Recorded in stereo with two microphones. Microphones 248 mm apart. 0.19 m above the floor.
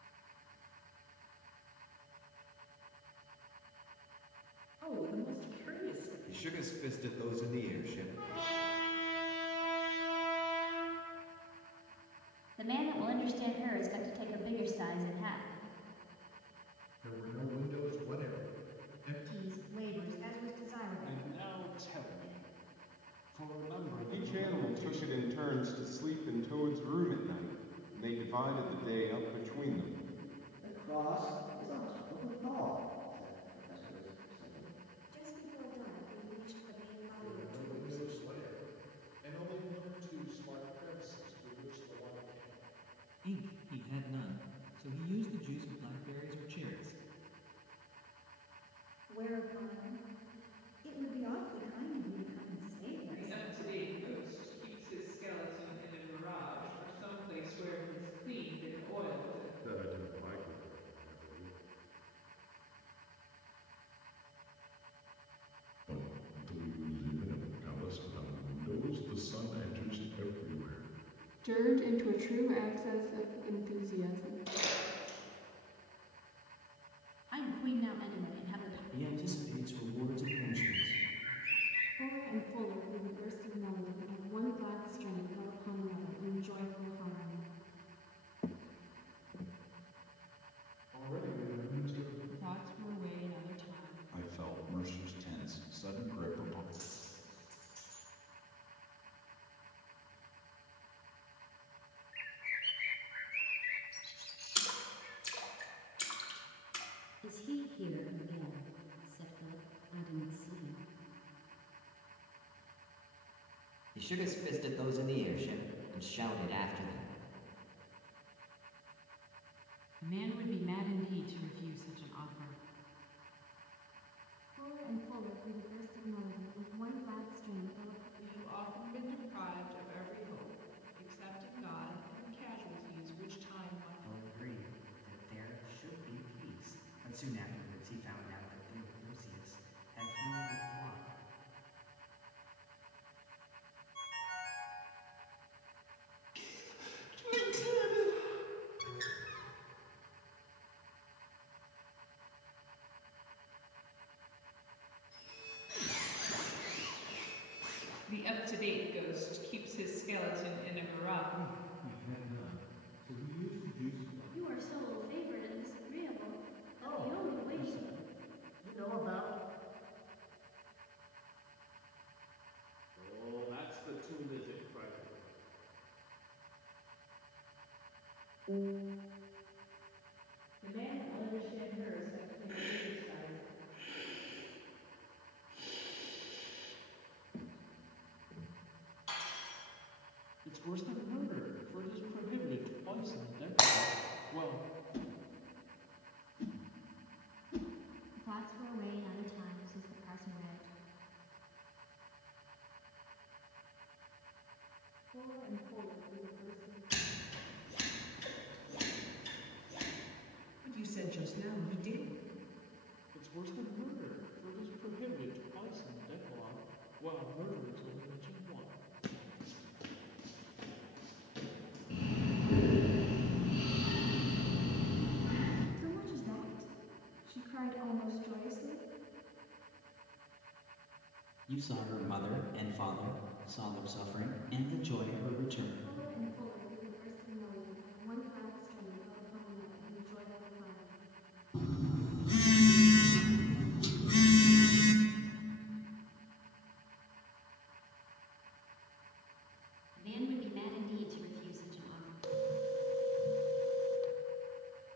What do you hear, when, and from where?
4.8 s a woman speaking: 5° right (ahead or behind), 1.9 m
6.3 s a man speaking: 35° left (ahead or behind), 1.2 m
8.2 s a trumpet: 60° left (ahead or behind), 2.5 m
12.6 s a woman speaking: 20° right (ahead or behind), 1.2 m
17.0 s a man speaking: 35° left (ahead or behind), 2 m
19.2 s a woman speaking: 10° left (ahead or behind), 1.3 m
21.1 s a man speaking: 25° left (ahead or behind), 1.2 m
24.1 s a man speaking: 15° right (ahead or behind), 1.0 m
30.6 s a man speaking: 45° left (ahead or behind), 1.5 m
35.1 s a woman speaking: 45° left (ahead or behind), 2 m
37.2 s a man speaking: 70° left (ahead or behind), 3.5 m
43.2 s a man speaking: 25° right (ahead or behind), 1.2 m
49.1 s a woman speaking: 25° left (ahead or behind), 1.2 m
53.1 s a woman speaking: 50° left (ahead or behind), 2 m
59.6 s a man speaking: 35° right (ahead or behind), 1.3 m
65.9 s a man speaking: 5° left (ahead or behind), 2.5 m
71.4 s a woman speaking: 15° right (ahead or behind), 1.2 m
74.5 s crumpling: 50° left (ahead or behind), 2.5 m
77.3 s a woman speaking: 20° right (ahead or behind), 1.2 m
78.9 s a man speaking: 25° left (ahead or behind), 1.8 m
80.2 s a bird: 20° right (ahead or behind), 1.2 m
82.0 s a woman speaking: 25° left (ahead or behind), 1.5 m
88.4 s footsteps: 30° left (ahead or behind), 0.5 m; by 89.5 s 35° left (ahead or behind), 1.1 m
90.9 s a man speaking: 60° left (ahead or behind), 3.5 m
92.3 s a woman speaking: 25° right (ahead or behind), 1.2 m
94.1 s a man speaking: 15° left (ahead or behind), 1.3 m
96.7 s a dropped coin: 80° left, 3.5 m
102.1 s a bird: 40° left (ahead or behind), 0.5 m
104.5 s a splash: 65° left (ahead or behind), 1.3 m
107.2 s a woman speaking: 35° left (ahead or behind), 2 m
114.0 s a man speaking: 25° right (ahead or behind), 1.0 m
120.0 s a woman speaking: 10° left (ahead or behind), 1.5 m
124.6 s a woman speaking: 10° right (ahead or behind), 1.2 m
128.2 s a woman speaking: 30° left (ahead or behind), 1.4 m
134.0 s a man speaking: 5° left (ahead or behind), 1.5 m
140.0 s a ringtone: 65° right (ahead or behind), 1.1 m
146.3 s a sneeze: 30° left (ahead or behind), 1.2 m
148.8 s a bird: 35° left (ahead or behind), 0.9 m
155.1 s a squeak: 45° left (ahead or behind), 2.5 m
158.1 s a woman speaking: 30° left (ahead or behind), 1.7 m
161.3 s a man speaking: 35° left (ahead or behind), 2.5 m
164.3 s a woman speaking: 35° left (ahead or behind), 2.0 m
166.8 s a man speaking: 25° left (ahead or behind), 1.3 m
173.0 s a man speaking: 10° right (ahead or behind), 1.2 m
178.5 s a piano: 45° right (ahead or behind), 0.8 m
180.6 s a woman speaking: 55° left (ahead or behind), 2.5 m
182.5 s a hiss: 25° right (ahead or behind), 1.4 m
187.3 s footsteps: 45° left (ahead or behind), 1.6 m
189.1 s cutlery clinking: 60° left (ahead or behind), 3.5 m
190.4 s a woman speaking: 25° left (ahead or behind), 1.1 m
193.6 s breaking glass: 50° left (ahead or behind), 1.8 m
194.9 s a whoosh: 50° left (ahead or behind), 0.9 m
198.2 s a woman speaking: 10° right (ahead or behind), 1.4 m
205.1 s a woman speaking: 45° left (ahead or behind), 3.5 m
206.9 s scissors: 75° left (ahead or behind), 2 m
210.6 s a woman speaking: 40° right (ahead or behind), 1.5 m
213.1 s a woman speaking: 30° left (ahead or behind), 1.2 m
219.0 s footsteps: 65° left (ahead or behind), 0.8 m; by 221.8 s 75° left (ahead or behind), 5 m
221.9 s breathing: 75° left (ahead or behind), 1.1 m
225.8 s a woman speaking: 5° right (ahead or behind), 2 m
231.5 s a man speaking: 25° left (ahead or behind), 1.3 m
235.8 s a woman speaking: centre (ahead or behind), 2 m
241.5 s a phone buzzing: 20° left (ahead or behind), 0.7 m
250.0 s a woman speaking: 30° right (ahead or behind), 1.4 m
252.2 s a phone ringing: 25° left (ahead or behind), 0.7 m